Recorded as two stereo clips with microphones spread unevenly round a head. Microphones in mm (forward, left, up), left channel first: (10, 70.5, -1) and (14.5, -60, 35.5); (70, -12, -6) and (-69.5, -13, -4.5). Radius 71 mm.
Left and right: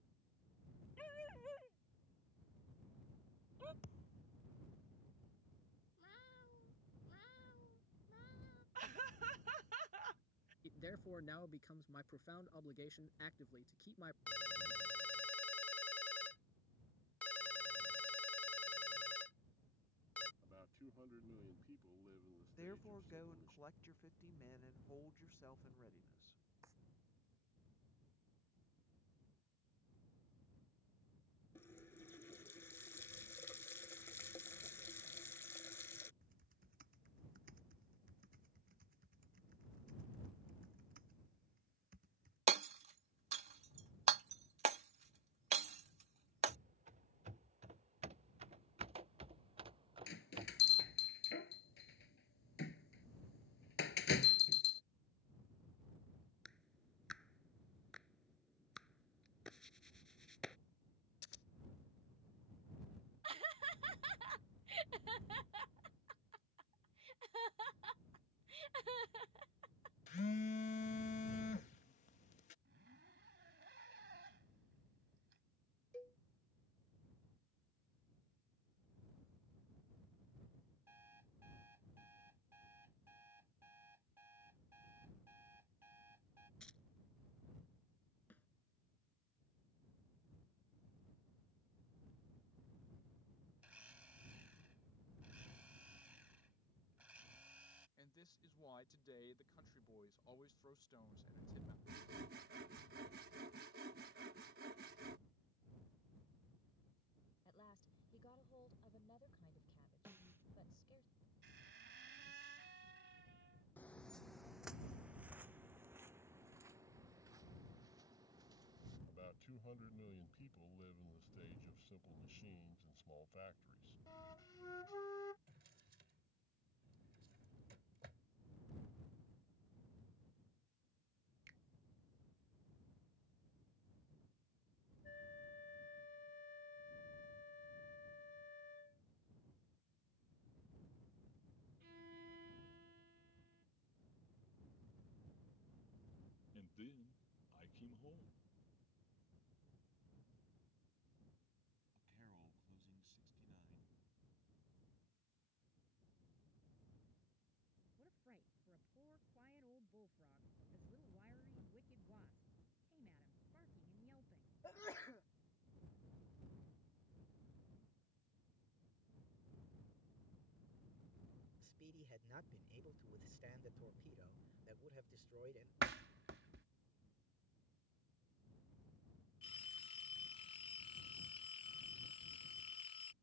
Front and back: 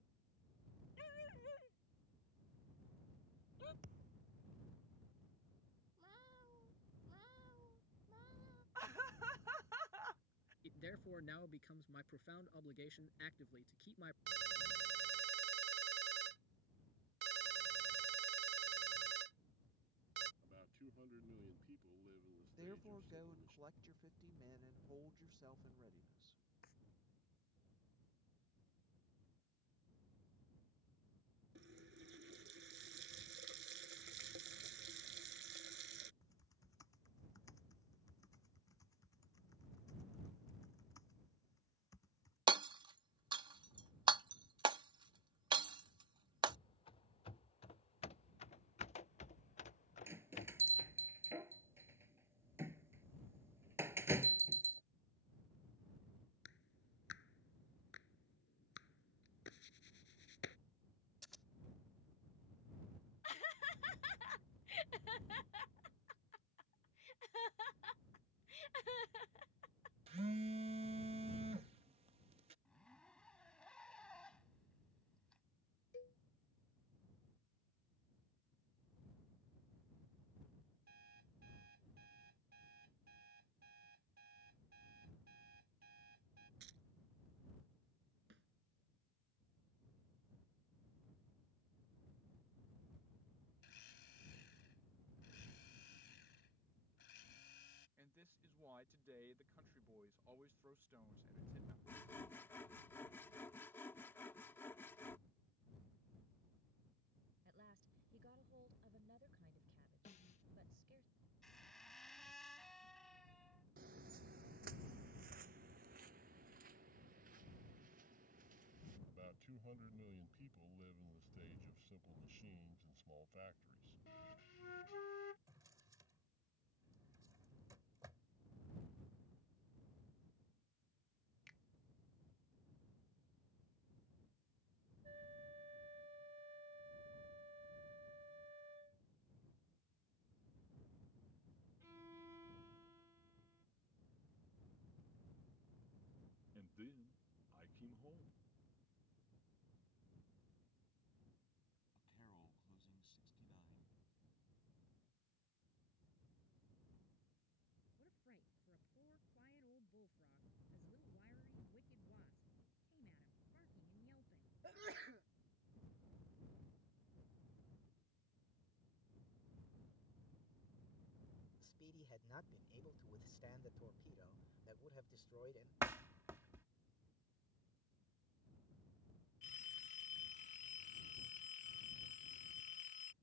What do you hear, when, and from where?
1.0 s a dog barking: 10° left; by 3.7 s 15° right
3.8 s a thud: 140° left
6.0 s a cat meowing: 115° left
8.8 s laughter: 115° right
10.6 s a man speaking: 25° left
14.3 s a ringtone: 175° left
20.4 s a man speaking: 160° right
22.6 s a woman speaking: 130° left
26.6 s a drawer: 20° right
31.6 s a running tap: 170° left
36.2 s typing on a keyboard: 65° right
42.5 s hammering: 125° right
46.5 s running footsteps: 55° right; by 51.0 s 35° right
50.1 s a bell: 105° left
56.5 s a clap: 5° left
61.2 s scissors: 90° left
63.2 s laughter: 35° right
70.1 s a phone buzzing: 125° left
72.7 s a zipper: 85° right
75.9 s a cowbell: 10° left
80.9 s an alarm clock: 160° right
86.6 s keys jangling: straight behind
88.3 s a snare drum: 170° left
93.6 s a blender: 10° right
98.0 s a man speaking: 110° left
101.9 s sawing: 75° right
107.5 s a woman speaking: 150° left
110.0 s a snare drum: 5° right
111.4 s a squeak: 90° right
113.8 s footsteps: straight behind; by 119.0 s 150° right
119.1 s a man speaking: 140° left
124.1 s a flute: 25° left
125.5 s a drawer: 115° right
131.5 s a finger snap: 85° right
135.0 s a flute: 130° left
141.8 s a violin: 110° right
146.5 s a man speaking: 105° left
151.9 s a man speaking: 55° right
158.0 s a woman speaking: 10° right
164.6 s a sneeze: 160° left
171.6 s a man speaking: 60° right
175.8 s a door slam: 105° right
179.4 s a phone ringing: 45° left